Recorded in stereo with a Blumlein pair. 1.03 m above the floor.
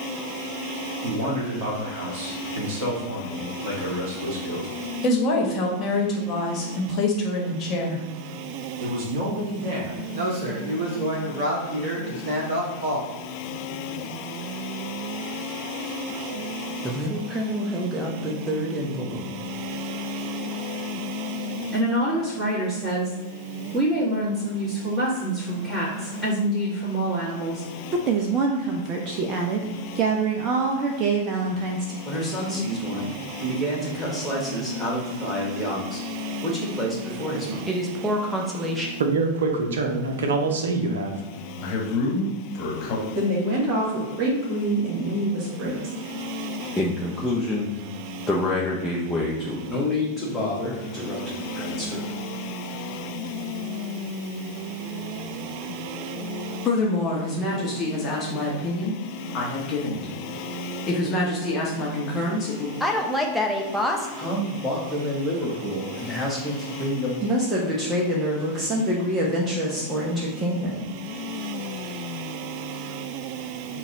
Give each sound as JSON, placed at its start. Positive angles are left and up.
{"t": 1.0, "sound": "a man speaking", "azimuth_deg": -45, "distance_m": 2.0}
{"t": 5.0, "sound": "a woman speaking", "azimuth_deg": 30, "distance_m": 1.2}
{"t": 8.8, "sound": "a man speaking", "azimuth_deg": -45, "distance_m": 2.0}
{"t": 10.1, "sound": "a man speaking", "azimuth_deg": -50, "distance_m": 0.9}
{"t": 16.8, "sound": "a woman speaking", "azimuth_deg": -10, "distance_m": 0.8}
{"t": 21.7, "sound": "a woman speaking", "azimuth_deg": -10, "distance_m": 1.8}
{"t": 27.9, "sound": "a woman speaking", "azimuth_deg": -35, "distance_m": 0.5}
{"t": 32.0, "sound": "a man speaking", "azimuth_deg": 0, "distance_m": 1.8}
{"t": 37.7, "sound": "a woman speaking", "azimuth_deg": -5, "distance_m": 0.8}
{"t": 39.0, "sound": "a man speaking", "azimuth_deg": -60, "distance_m": 0.7}
{"t": 41.6, "sound": "a man speaking", "azimuth_deg": 30, "distance_m": 1.3}
{"t": 43.1, "sound": "a woman speaking", "azimuth_deg": -40, "distance_m": 1.7}
{"t": 46.8, "sound": "a man speaking", "azimuth_deg": 5, "distance_m": 0.7}
{"t": 49.7, "sound": "a man speaking", "azimuth_deg": 10, "distance_m": 1.2}
{"t": 56.6, "sound": "a woman speaking", "azimuth_deg": 30, "distance_m": 0.9}
{"t": 62.8, "sound": "a woman speaking", "azimuth_deg": 0, "distance_m": 0.7}
{"t": 64.2, "sound": "a man speaking", "azimuth_deg": -5, "distance_m": 1.1}
{"t": 67.2, "sound": "a woman speaking", "azimuth_deg": -25, "distance_m": 0.8}